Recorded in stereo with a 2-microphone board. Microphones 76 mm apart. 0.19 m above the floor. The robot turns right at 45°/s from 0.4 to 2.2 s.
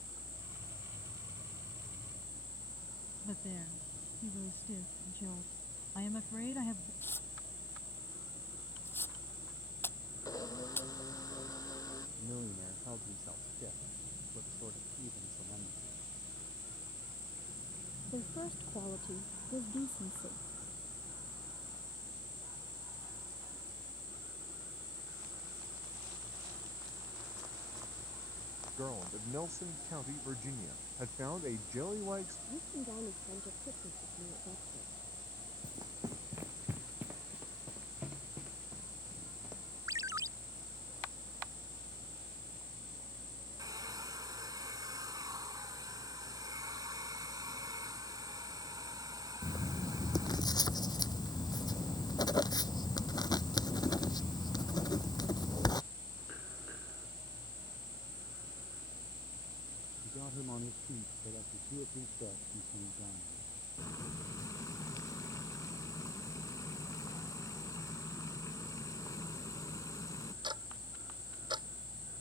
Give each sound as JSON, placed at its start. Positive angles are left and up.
{"t": 3.2, "sound": "a woman speaking", "side_deg": 25}
{"t": 7.0, "sound": "tearing paper", "side_deg": 30}
{"t": 10.2, "sound": "a blender", "side_deg": 45}
{"t": 12.2, "sound": "a man speaking", "side_deg": -55}
{"t": 18.1, "sound": "a woman speaking", "side_deg": 85}
{"t": 28.8, "sound": "a man speaking", "side_deg": -35}
{"t": 32.5, "sound": "a woman speaking", "side_deg": 0}
{"t": 35.6, "sound": "running footsteps", "side_deg": -80}
{"t": 39.9, "sound": "a ringtone", "side_deg": -45}
{"t": 43.6, "sound": "a hair dryer", "side_deg": -50}
{"t": 49.4, "sound": "writing", "side_deg": 55}
{"t": 60.0, "sound": "a man speaking", "side_deg": 75}
{"t": 63.8, "sound": "boiling", "side_deg": 45}
{"t": 70.4, "sound": "ticking", "side_deg": -70}